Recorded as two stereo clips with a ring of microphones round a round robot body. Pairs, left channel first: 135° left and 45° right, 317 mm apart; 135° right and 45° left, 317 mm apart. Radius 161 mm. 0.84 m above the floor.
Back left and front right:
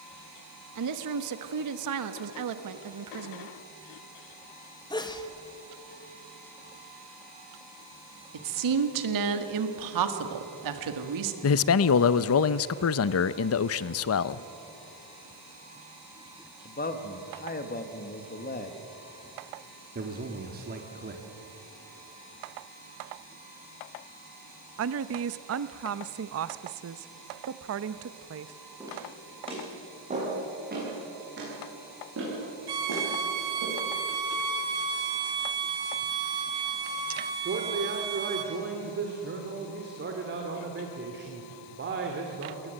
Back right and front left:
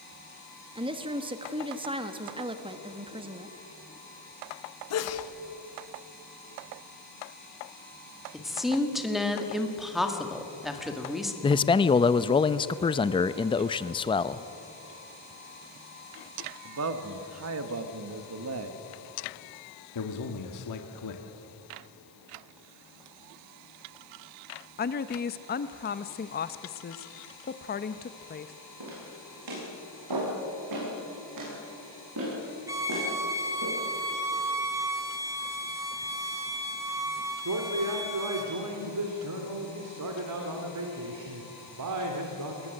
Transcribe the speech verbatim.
And this room's secluded silence was eloquent of imprisonment. It seemed to Ned impossible after the recent... The Hispaniola was rolling scuppers under in the ocean swell. Above me, high above me, was the leg. There was only a slight click. Under these unpromising auspices, the parting took place. Shortly after I joined this journal, he started out on a vacation by his mountain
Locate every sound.
0.8 s a woman speaking: 30° right, 1.2 m
4.9 s a sneeze: 150° right, 1.3 m
8.3 s a woman speaking: 45° right, 1.9 m
11.4 s a man speaking: 155° left, 0.6 m
16.6 s a man speaking: 75° left, 1.5 m
19.9 s a man speaking: 105° right, 1.5 m
24.8 s a woman speaking: 80° right, 0.7 m
28.8 s footsteps: 35° left, 8.5 m; by 33.7 s 5° right, 12 m
32.7 s a violin: 35° right, 1.8 m
37.5 s a man speaking: 10° left, 2.5 m